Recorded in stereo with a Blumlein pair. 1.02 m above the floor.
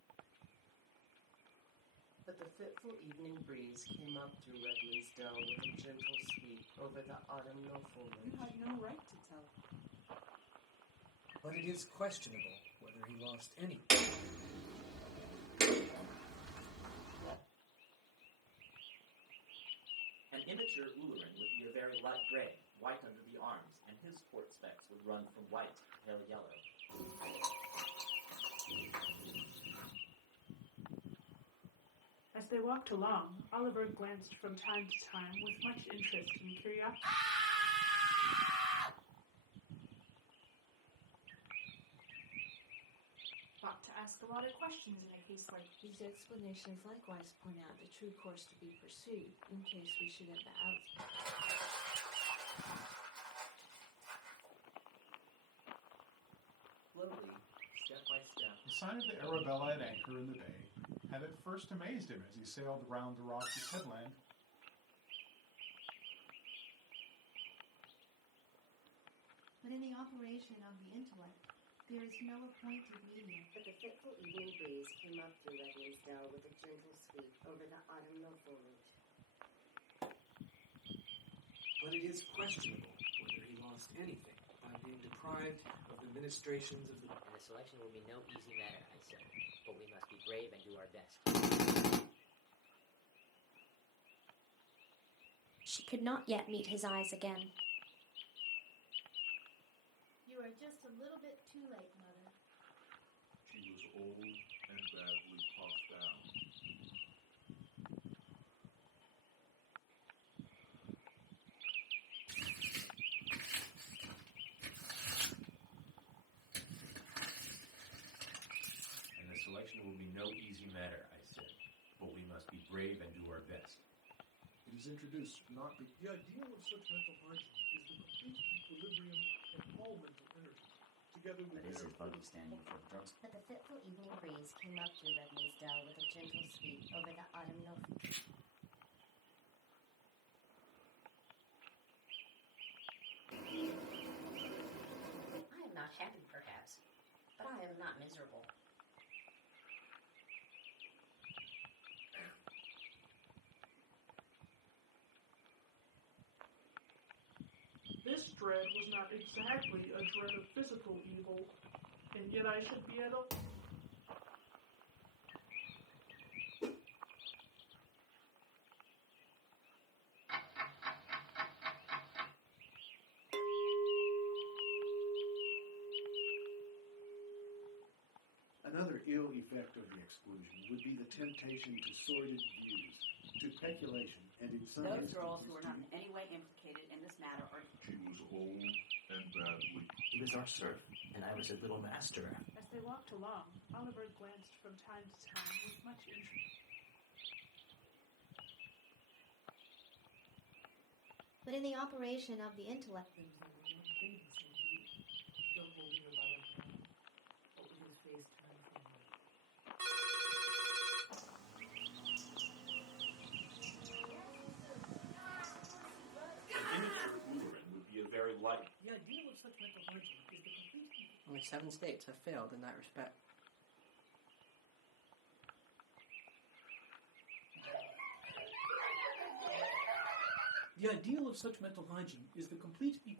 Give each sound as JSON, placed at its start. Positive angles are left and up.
{"t": 2.3, "sound": "a woman speaking", "azimuth_deg": -35, "distance_m": 1.6}
{"t": 8.2, "sound": "a woman speaking", "azimuth_deg": 35, "distance_m": 0.6}
{"t": 11.4, "sound": "a man speaking", "azimuth_deg": 15, "distance_m": 0.8}
{"t": 13.9, "sound": "hammering", "azimuth_deg": -30, "distance_m": 0.9}
{"t": 20.3, "sound": "a man speaking", "azimuth_deg": -60, "distance_m": 1.0}
{"t": 26.9, "sound": "chewing", "azimuth_deg": -55, "distance_m": 1.3}
{"t": 32.3, "sound": "a woman speaking", "azimuth_deg": 60, "distance_m": 0.8}
{"t": 37.0, "sound": "a scream", "azimuth_deg": -40, "distance_m": 1.7}
{"t": 43.6, "sound": "a woman speaking", "azimuth_deg": -65, "distance_m": 0.9}
{"t": 45.8, "sound": "a woman speaking", "azimuth_deg": 35, "distance_m": 0.7}
{"t": 51.0, "sound": "crushing", "azimuth_deg": -35, "distance_m": 1.3}
{"t": 56.9, "sound": "a man speaking", "azimuth_deg": -60, "distance_m": 0.7}
{"t": 58.6, "sound": "a man speaking", "azimuth_deg": -15, "distance_m": 1.2}
{"t": 63.4, "sound": "a cupboard door", "azimuth_deg": -5, "distance_m": 0.8}
{"t": 69.6, "sound": "a woman speaking", "azimuth_deg": -25, "distance_m": 1.3}
{"t": 73.5, "sound": "a woman speaking", "azimuth_deg": -50, "distance_m": 1.4}
{"t": 80.0, "sound": "a splash", "azimuth_deg": -10, "distance_m": 1.1}
{"t": 81.8, "sound": "a man speaking", "azimuth_deg": -50, "distance_m": 1.5}
{"t": 87.2, "sound": "a man speaking", "azimuth_deg": 20, "distance_m": 0.7}
{"t": 91.3, "sound": "a drill", "azimuth_deg": 40, "distance_m": 0.7}
{"t": 95.7, "sound": "a woman speaking", "azimuth_deg": -10, "distance_m": 0.6}
{"t": 100.3, "sound": "a woman speaking", "azimuth_deg": -35, "distance_m": 1.5}
{"t": 103.5, "sound": "a man speaking", "azimuth_deg": -65, "distance_m": 1.0}
{"t": 112.3, "sound": "tearing paper", "azimuth_deg": -50, "distance_m": 1.6}
{"t": 119.2, "sound": "a man speaking", "azimuth_deg": -25, "distance_m": 1.2}
{"t": 124.7, "sound": "a man speaking", "azimuth_deg": -25, "distance_m": 1.3}
{"t": 126.0, "sound": "a man speaking", "azimuth_deg": -55, "distance_m": 1.3}
{"t": 131.6, "sound": "a man speaking", "azimuth_deg": -5, "distance_m": 1.0}
{"t": 133.2, "sound": "a woman speaking", "azimuth_deg": -15, "distance_m": 1.2}
{"t": 138.0, "sound": "chopping", "azimuth_deg": -65, "distance_m": 1.4}
{"t": 143.3, "sound": "dishes clattering", "azimuth_deg": -45, "distance_m": 1.5}
{"t": 145.5, "sound": "a woman speaking", "azimuth_deg": -40, "distance_m": 1.7}
{"t": 152.1, "sound": "whispering", "azimuth_deg": 55, "distance_m": 0.9}
{"t": 158.0, "sound": "a woman speaking", "azimuth_deg": -60, "distance_m": 1.1}
{"t": 163.3, "sound": "a thud", "azimuth_deg": -20, "distance_m": 1.0}
{"t": 166.6, "sound": "a whoosh", "azimuth_deg": 10, "distance_m": 0.7}
{"t": 170.3, "sound": "ticking", "azimuth_deg": -30, "distance_m": 1.4}
{"t": 173.3, "sound": "a clink", "azimuth_deg": -25, "distance_m": 0.5}
{"t": 178.6, "sound": "a man speaking", "azimuth_deg": 65, "distance_m": 0.6}
{"t": 184.8, "sound": "a woman speaking", "azimuth_deg": -55, "distance_m": 1.3}
{"t": 187.8, "sound": "a man speaking", "azimuth_deg": -60, "distance_m": 0.8}
{"t": 190.1, "sound": "a man speaking", "azimuth_deg": 60, "distance_m": 0.8}
{"t": 192.6, "sound": "a woman speaking", "azimuth_deg": 45, "distance_m": 0.6}
{"t": 195.3, "sound": "cutlery clinking", "azimuth_deg": -45, "distance_m": 1.7}
{"t": 201.5, "sound": "a woman speaking", "azimuth_deg": 0, "distance_m": 0.8}
{"t": 203.1, "sound": "a woman speaking", "azimuth_deg": -60, "distance_m": 1.4}
{"t": 209.8, "sound": "a ringtone", "azimuth_deg": -45, "distance_m": 1.1}
{"t": 211.1, "sound": "a bird", "azimuth_deg": -30, "distance_m": 0.5}
{"t": 216.5, "sound": "a man speaking", "azimuth_deg": -65, "distance_m": 1.5}
{"t": 218.8, "sound": "a man speaking", "azimuth_deg": -65, "distance_m": 0.6}
{"t": 221.3, "sound": "a man speaking", "azimuth_deg": -45, "distance_m": 0.5}
{"t": 227.6, "sound": "a giggle", "azimuth_deg": -60, "distance_m": 0.7}
{"t": 230.8, "sound": "a man speaking", "azimuth_deg": -35, "distance_m": 0.7}